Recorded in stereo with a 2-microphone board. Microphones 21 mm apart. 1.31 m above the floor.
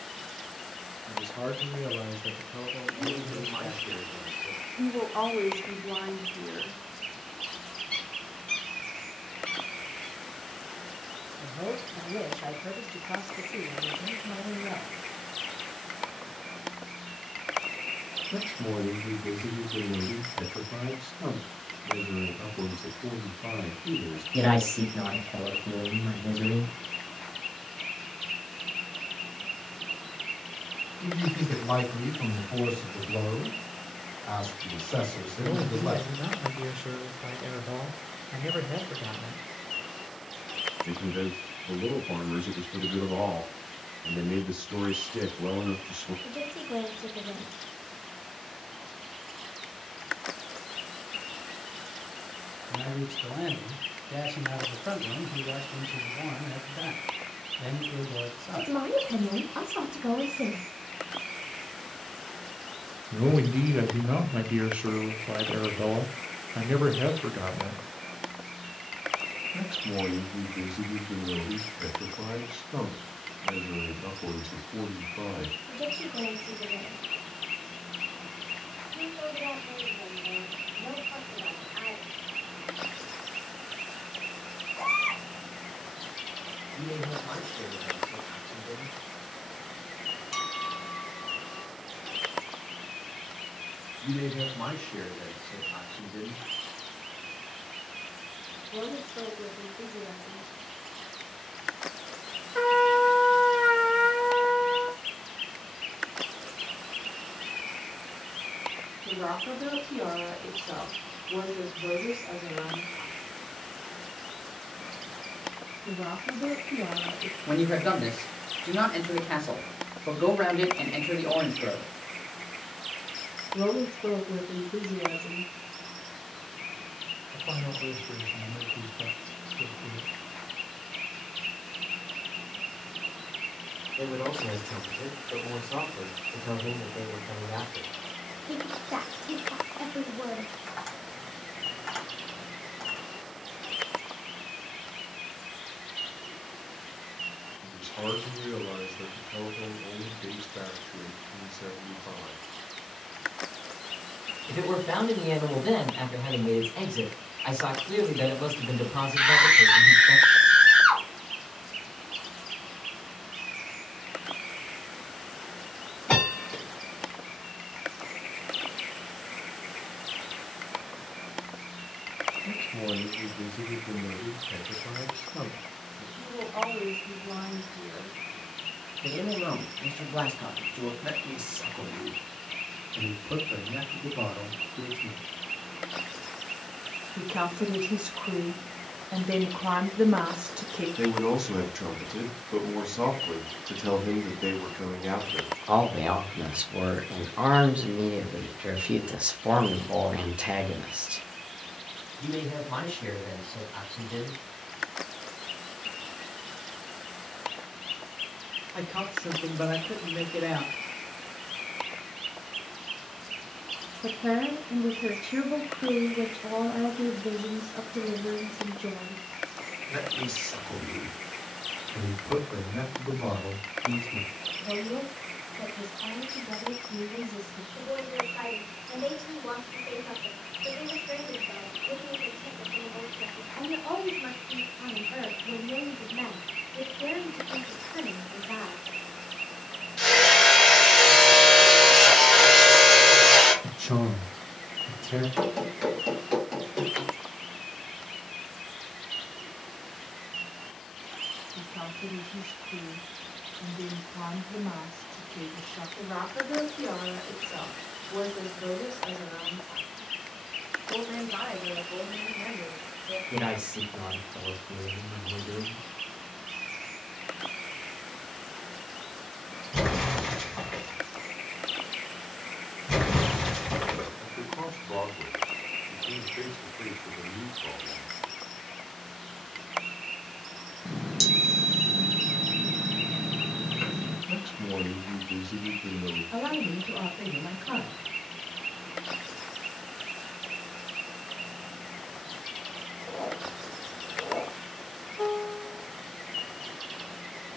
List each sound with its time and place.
1.1 s a man speaking: 5° left (ahead or behind), 0.8 m; by 3.9 s 65° left (ahead or behind), 1.2 m
2.9 s a man speaking: 65° right (ahead or behind), 0.9 m
4.8 s a woman speaking: 5° left (ahead or behind), 0.5 m
7.5 s a bird: 65° left (ahead or behind), 1.7 m
11.4 s a man speaking: 25° right (ahead or behind), 0.7 m
18.3 s a man speaking: centre (ahead or behind), 0.9 m
24.3 s a man speaking: 35° left (ahead or behind), 1.0 m
31.0 s a man speaking: 60° left (ahead or behind), 1.7 m
35.4 s a man speaking: 35° right (ahead or behind), 0.5 m
40.9 s a man speaking: 75° right (ahead or behind), 1.1 m
46.2 s a woman speaking: 40° right (ahead or behind), 0.6 m
52.7 s a man speaking: centre (ahead or behind), 0.7 m
58.5 s a woman speaking: 40° right (ahead or behind), 0.7 m
63.1 s a man speaking: 80° right, 0.5 m
69.5 s a man speaking: 25° right (ahead or behind), 0.8 m
75.7 s a woman speaking: 15° right (ahead or behind), 1.2 m
78.9 s a woman speaking: 65° left (ahead or behind), 1.6 m
84.8 s a baby crying: 50° left (ahead or behind), 1.3 m
86.8 s a man speaking: 70° left (ahead or behind), 1.3 m
90.3 s a clink: 5° left (ahead or behind), 0.7 m
94.0 s a man speaking: 85° left, 1.0 m
98.7 s a woman speaking: 10° right (ahead or behind), 0.9 m
102.5 s a trumpet: 20° right (ahead or behind), 0.6 m
109.0 s a woman speaking: 60° right (ahead or behind), 1.0 m
115.8 s a woman speaking: 45° right (ahead or behind), 1.2 m
117.5 s a man speaking: 30° left (ahead or behind), 0.9 m
123.5 s a woman speaking: 45° left (ahead or behind), 0.5 m
127.3 s a man speaking: 80° left, 0.7 m
134.0 s a man speaking: 60° left (ahead or behind), 1.5 m
138.5 s a woman speaking: 45° right (ahead or behind), 0.8 m
140.7 s tapping: 5° left (ahead or behind), 1.6 m
147.6 s a man speaking: 30° left (ahead or behind), 0.7 m
154.5 s a man speaking: 55° left (ahead or behind), 1.7 m
159.2 s a scream: 60° right (ahead or behind), 0.8 m
166.1 s a bell: 60° left (ahead or behind), 1.8 m
172.4 s a man speaking: 70° left (ahead or behind), 0.6 m
176.2 s a woman speaking: 70° right (ahead or behind), 1.1 m
179.0 s a man speaking: 75° left (ahead or behind), 0.8 m
181.0 s a man speaking: 55° right (ahead or behind), 0.8 m
187.2 s a woman speaking: 50° right (ahead or behind), 0.6 m
191.0 s a man speaking: 20° right (ahead or behind), 0.9 m
195.7 s a man speaking: 60° right (ahead or behind), 0.5 m
202.2 s a man speaking: 65° left (ahead or behind), 1.8 m
208.7 s a man speaking: 50° right (ahead or behind), 0.7 m
214.0 s a woman speaking: 25° right (ahead or behind), 0.6 m
219.9 s a man speaking: 50° left (ahead or behind), 1.6 m
224.6 s a woman speaking: 35° left (ahead or behind), 1.0 m
227.8 s a woman speaking: 60° left (ahead or behind), 1.6 m
233.6 s a woman speaking: 65° left (ahead or behind), 1.4 m
240.0 s hammering: 20° left (ahead or behind), 1.3 m
243.6 s a man speaking: centre (ahead or behind), 0.5 m
245.4 s running footsteps: 20° left (ahead or behind), 1.3 m; by 247.1 s 15° right (ahead or behind), 1.9 m
251.6 s a woman speaking: 35° left (ahead or behind), 1.0 m
256.0 s a woman speaking: 55° left (ahead or behind), 1.5 m
260.9 s a woman speaking: 60° right (ahead or behind), 0.7 m
263.3 s a man speaking: 55° right (ahead or behind), 0.7 m
269.7 s an explosion: 30° left (ahead or behind), 1.6 m
274.2 s a man speaking: 70° left (ahead or behind), 1.1 m
280.9 s a chime: 10° right (ahead or behind), 0.9 m
284.3 s a man speaking: 5° right (ahead or behind), 0.8 m
286.3 s a woman speaking: 40° right (ahead or behind), 1.1 m
293.1 s a squeak: 65° left (ahead or behind), 0.9 m
295.2 s a piano: 60° left (ahead or behind), 0.9 m